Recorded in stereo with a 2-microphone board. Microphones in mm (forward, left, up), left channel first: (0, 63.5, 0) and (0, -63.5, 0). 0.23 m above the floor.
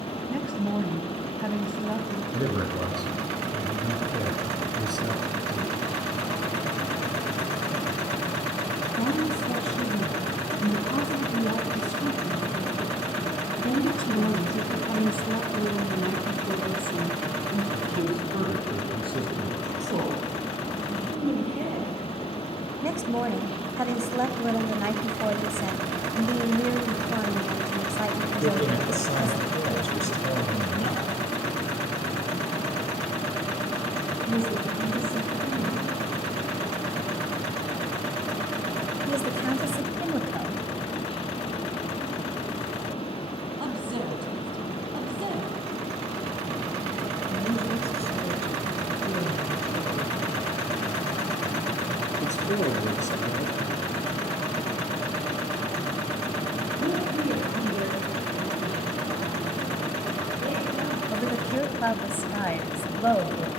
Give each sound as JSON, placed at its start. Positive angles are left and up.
{"t": 0.3, "sound": "a woman speaking", "side_deg": -10, "distance_m": 1.2}
{"t": 2.3, "sound": "a man speaking", "side_deg": -30, "distance_m": 3.0}
{"t": 9.0, "sound": "a woman speaking", "side_deg": 60, "distance_m": 2.0}
{"t": 13.8, "sound": "a woman speaking", "side_deg": 45, "distance_m": 2.0}
{"t": 17.7, "sound": "a man speaking", "side_deg": -45, "distance_m": 3.5}
{"t": 19.6, "sound": "a woman speaking", "side_deg": -65, "distance_m": 6.0}
{"t": 22.8, "sound": "a woman speaking", "side_deg": -20, "distance_m": 1.2}
{"t": 28.4, "sound": "a man speaking", "side_deg": 65, "distance_m": 3.5}
{"t": 34.3, "sound": "a woman speaking", "side_deg": -45, "distance_m": 6.0}
{"t": 39.1, "sound": "a woman speaking", "side_deg": -20, "distance_m": 1.1}
{"t": 43.6, "sound": "a woman speaking", "side_deg": -40, "distance_m": 2.0}
{"t": 47.3, "sound": "a woman speaking", "side_deg": 55, "distance_m": 3.5}
{"t": 52.2, "sound": "a man speaking", "side_deg": 75, "distance_m": 3.5}
{"t": 56.8, "sound": "a woman speaking", "side_deg": -80, "distance_m": 6.0}
{"t": 61.1, "sound": "a woman speaking", "side_deg": 15, "distance_m": 1.1}